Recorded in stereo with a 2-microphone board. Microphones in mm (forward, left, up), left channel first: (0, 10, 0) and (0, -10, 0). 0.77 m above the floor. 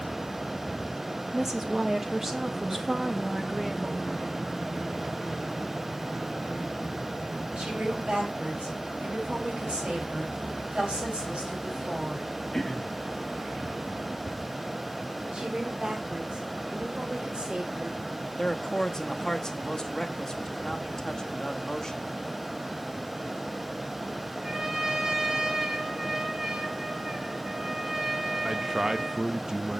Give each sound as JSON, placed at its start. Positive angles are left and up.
{"t": 1.3, "sound": "a woman speaking", "side_deg": -20, "distance_m": 1.0}
{"t": 7.6, "sound": "a woman speaking", "side_deg": -75, "distance_m": 4.5}
{"t": 12.5, "sound": "throat clearing", "side_deg": 15, "distance_m": 1.5}
{"t": 15.3, "sound": "a woman speaking", "side_deg": -45, "distance_m": 1.8}
{"t": 18.4, "sound": "a man speaking", "side_deg": 30, "distance_m": 1.1}
{"t": 24.3, "sound": "a trumpet", "side_deg": -30, "distance_m": 5.5}
{"t": 28.4, "sound": "a man speaking", "side_deg": -35, "distance_m": 0.5}